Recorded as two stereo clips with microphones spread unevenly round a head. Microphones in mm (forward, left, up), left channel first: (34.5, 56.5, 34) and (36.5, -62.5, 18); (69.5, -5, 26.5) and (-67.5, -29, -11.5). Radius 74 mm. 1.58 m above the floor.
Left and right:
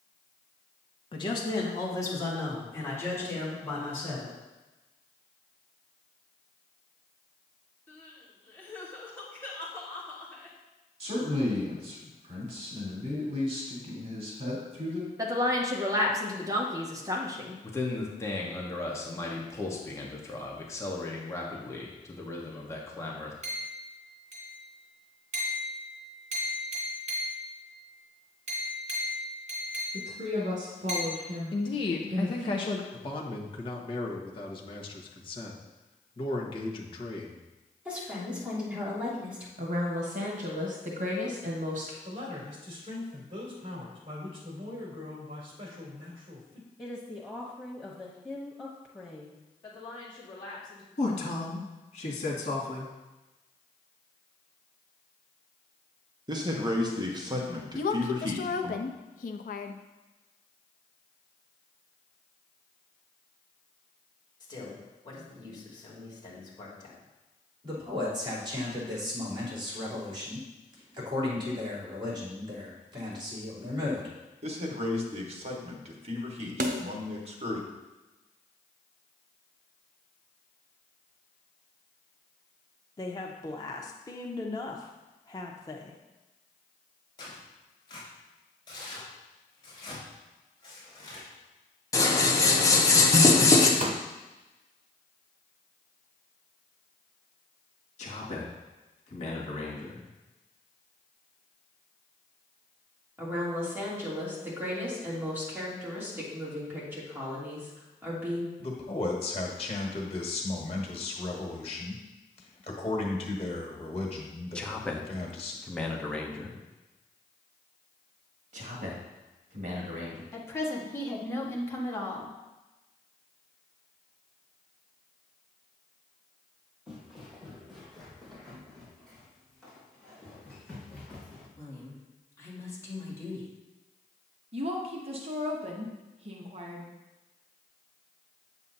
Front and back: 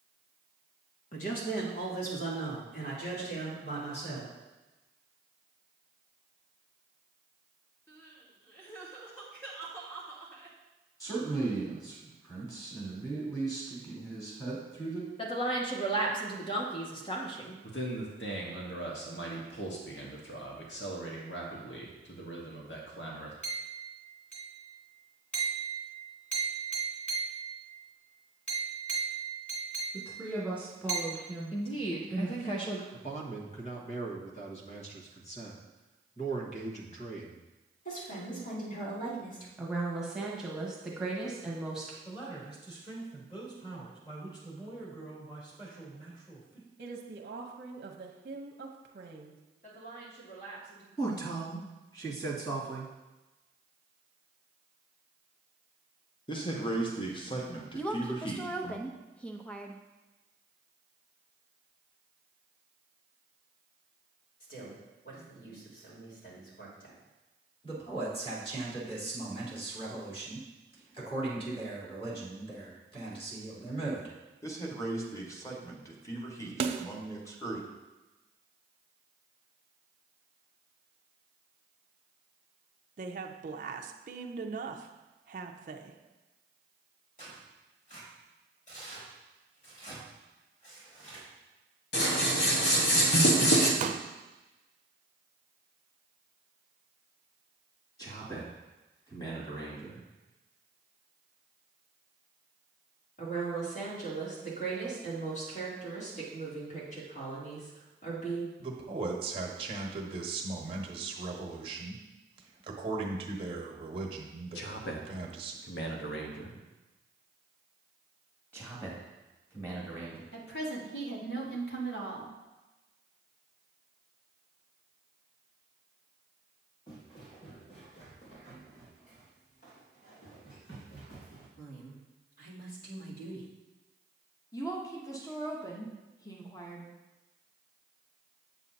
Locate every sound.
1.1 s a man speaking: 45° left, 1.4 m; by 4.3 s 20° left, 5 m
7.9 s crying: 45° left, 1.3 m
11.0 s a man speaking: 55° right, 3.5 m
15.2 s a woman speaking: 30° right, 1.0 m
17.6 s a man speaking: 25° left, 1.3 m
23.4 s a clink: 65° right, 2.5 m
29.9 s a woman speaking: 70° right, 2 m
31.5 s a woman speaking: 55° left, 0.7 m
32.9 s a man speaking: 50° left, 1.3 m
37.9 s a woman speaking: 10° right, 3.5 m
39.6 s a woman speaking: 80° right, 1.2 m
42.0 s a man speaking: 50° right, 3 m
46.8 s a woman speaking: 165° left, 0.9 m
49.6 s a woman speaking: 40° left, 3 m
51.0 s a man speaking: 70° left, 2.5 m
56.3 s a man speaking: 35° right, 0.9 m
57.7 s a woman speaking: 95° left, 0.7 m
64.4 s a man speaking: 40° left, 3 m
67.6 s a man speaking: 40° right, 3.5 m
74.4 s a man speaking: 60° right, 1.5 m
76.6 s a snare drum: 120° right, 0.5 m
83.0 s a woman speaking: 150° left, 0.7 m
87.2 s tearing paper: 40° left, 4 m
91.9 s scissors: 30° left, 1.2 m
93.8 s a pop: 135° right, 0.6 m
98.0 s a man speaking: 70° left, 2 m
103.2 s a woman speaking: 15° right, 3 m
108.6 s a man speaking: 140° left, 1.3 m
114.5 s a man speaking: 10° left, 1.1 m
118.5 s a man speaking: 65° right, 1.9 m
120.3 s a woman speaking: 25° left, 1.6 m
126.9 s footsteps: straight ahead, 2 m; by 131.5 s 10° left, 5.5 m
131.6 s a woman speaking: 25° left, 2.5 m
134.5 s a woman speaking: 55° right, 0.9 m